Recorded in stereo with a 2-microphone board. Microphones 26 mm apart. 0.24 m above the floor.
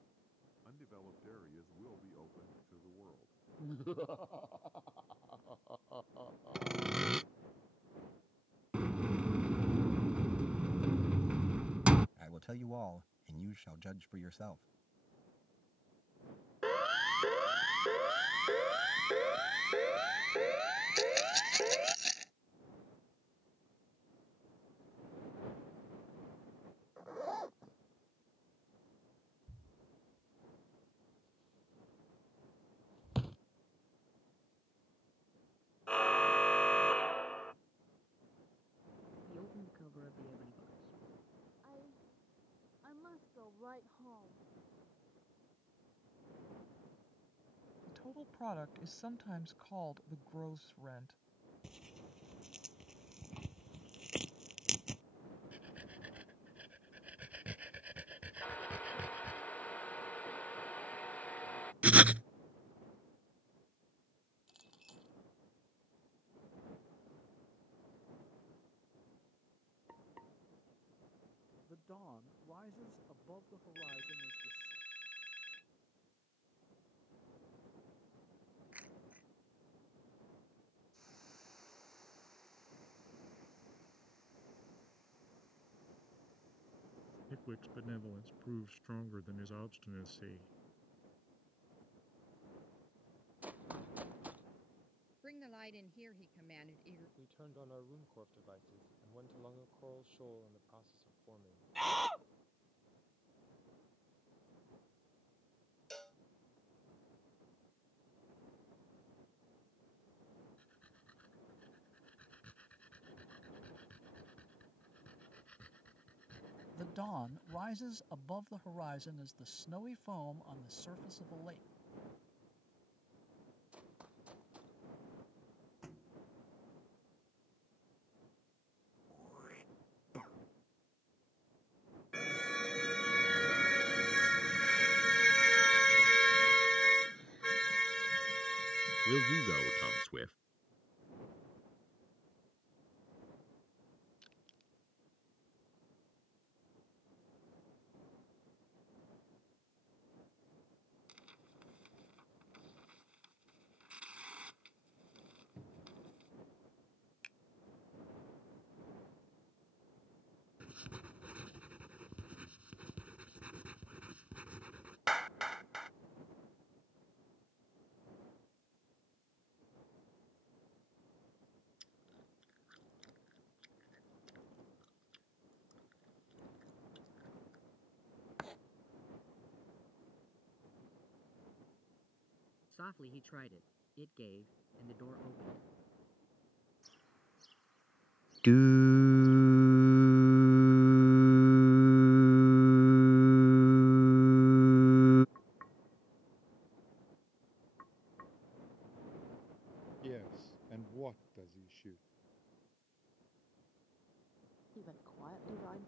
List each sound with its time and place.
0.7 s a man speaking: centre (ahead or behind); by 3.3 s 10° right (ahead or behind)
3.6 s laughter: 55° left (ahead or behind)
6.5 s sawing: 15° right (ahead or behind)
8.7 s a sliding door: 45° right (ahead or behind)
12.2 s a man speaking: 10° right (ahead or behind)
16.6 s a siren: 15° left (ahead or behind); by 21.9 s 25° right (ahead or behind)
20.9 s a rattle: 5° right (ahead or behind)
27.0 s a zipper: 15° right (ahead or behind)
29.5 s a thud: centre (ahead or behind)
35.9 s a car horn: 45° left (ahead or behind)
39.3 s a man speaking: 5° right (ahead or behind)
41.6 s a woman speaking: 85° right
47.9 s a woman speaking: centre (ahead or behind)
51.6 s tearing paper: 15° right (ahead or behind)
55.5 s breathing: 65° right (ahead or behind)
58.4 s a hair dryer: 75° left (ahead or behind)
61.8 s writing: 70° right (ahead or behind)
64.5 s a clink: 25° right (ahead or behind)
69.9 s frying: 70° right (ahead or behind)
71.7 s a man speaking: 20° left (ahead or behind)
73.8 s a phone ringing: 55° left (ahead or behind)
78.7 s keys jangling: 75° right (ahead or behind)
80.9 s a hiss: 20° left (ahead or behind)
87.3 s a man speaking: 15° left (ahead or behind)
93.4 s running footsteps: 85° right
95.2 s a woman speaking: 25° right (ahead or behind)
97.2 s a man speaking: 40° right (ahead or behind)
101.8 s a scream: centre (ahead or behind)
105.9 s a cowbell: 15° left (ahead or behind)
110.6 s breathing: 60° left (ahead or behind)
116.8 s a man speaking: 20° right (ahead or behind)
123.7 s running footsteps: 45° right (ahead or behind)
125.8 s a thud: 5° right (ahead or behind)
129.1 s throat clearing: 50° left (ahead or behind)
132.1 s a car horn: 20° left (ahead or behind)
139.1 s a man speaking: 20° right (ahead or behind)
144.2 s crushing: 35° left (ahead or behind)
151.1 s tearing paper: 50° right (ahead or behind)
155.6 s a cupboard door: 45° right (ahead or behind)
157.2 s a finger snap: 35° left (ahead or behind)
160.6 s writing: 60° right (ahead or behind)
165.1 s a clap: 20° right (ahead or behind)
171.8 s chewing: 40° right (ahead or behind)
178.4 s writing: 15° right (ahead or behind)
182.7 s a man speaking: 65° left (ahead or behind)
186.8 s a bird: 10° left (ahead or behind)
188.4 s singing: 75° left (ahead or behind)
195.3 s knocking: 50° left (ahead or behind)
200.0 s a man speaking: centre (ahead or behind)
204.8 s a woman speaking: 80° left